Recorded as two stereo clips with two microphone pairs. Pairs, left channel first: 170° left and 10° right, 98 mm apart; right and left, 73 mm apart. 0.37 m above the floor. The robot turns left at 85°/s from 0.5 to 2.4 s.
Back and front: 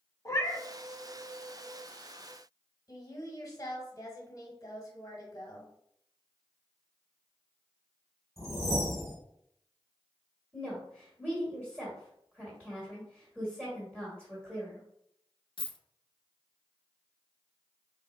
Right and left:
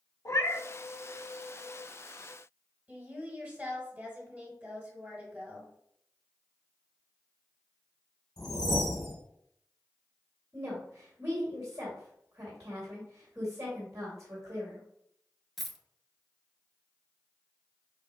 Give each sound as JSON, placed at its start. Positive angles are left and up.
{"t": 0.2, "sound": "a cat meowing", "azimuth_deg": -135, "distance_m": 0.6}
{"t": 2.9, "sound": "a woman speaking", "azimuth_deg": 150, "distance_m": 1.4}
{"t": 8.4, "sound": "a whoosh", "azimuth_deg": -70, "distance_m": 1.6}
{"t": 10.5, "sound": "a woman speaking", "azimuth_deg": 60, "distance_m": 1.7}
{"t": 15.6, "sound": "a dropped coin", "azimuth_deg": -175, "distance_m": 0.5}